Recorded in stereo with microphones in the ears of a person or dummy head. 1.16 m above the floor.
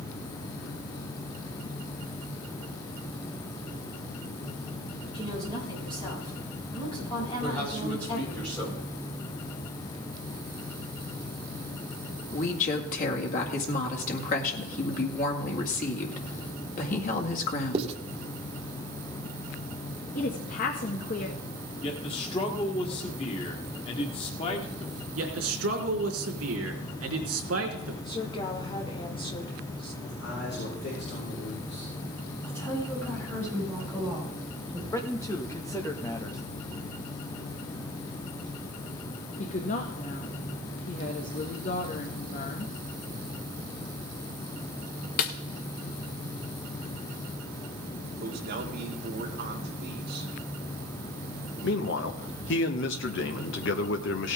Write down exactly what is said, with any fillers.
She knows nothing herself. And looks upon Emma Perhaps you would speak yourself. We joked Terry about his modest impression that he would be warmly received, but he held his ground. It is passing queer. Yet the struggle was severe, and in spite of the... Yet the struggle was severe, and in spite of the... Sir Galahad answered. His eyes were fixed on the roots. I'll tell you about her as we walk along. Britain, too, considered matters. He could not now. He had his little daughter in his arms. Who was now being forward onto these. Meanwhile, he and Mister Damon, together with their machine,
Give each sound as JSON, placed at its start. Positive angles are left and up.
{"t": 5.1, "sound": "a woman speaking", "side_deg": 30, "distance_m": 7.0}
{"t": 7.4, "sound": "a man speaking", "side_deg": 10, "distance_m": 6.5}
{"t": 12.3, "sound": "a woman speaking", "side_deg": 50, "distance_m": 1.9}
{"t": 17.7, "sound": "writing", "side_deg": -35, "distance_m": 1.1}
{"t": 20.1, "sound": "a woman speaking", "side_deg": 50, "distance_m": 1.7}
{"t": 21.8, "sound": "a man speaking", "side_deg": 35, "distance_m": 1.7}
{"t": 25.1, "sound": "a man speaking", "side_deg": -80, "distance_m": 3.5}
{"t": 28.1, "sound": "a woman speaking", "side_deg": 30, "distance_m": 2.0}
{"t": 30.0, "sound": "a man speaking", "side_deg": 60, "distance_m": 5.5}
{"t": 32.4, "sound": "a woman speaking", "side_deg": 15, "distance_m": 7.5}
{"t": 34.9, "sound": "a man speaking", "side_deg": 20, "distance_m": 1.4}
{"t": 39.4, "sound": "a woman speaking", "side_deg": 45, "distance_m": 1.3}
{"t": 45.2, "sound": "a snare drum", "side_deg": 55, "distance_m": 1.5}
{"t": 48.2, "sound": "a man speaking", "side_deg": -55, "distance_m": 2.5}
{"t": 51.6, "sound": "a man speaking", "side_deg": 65, "distance_m": 1.5}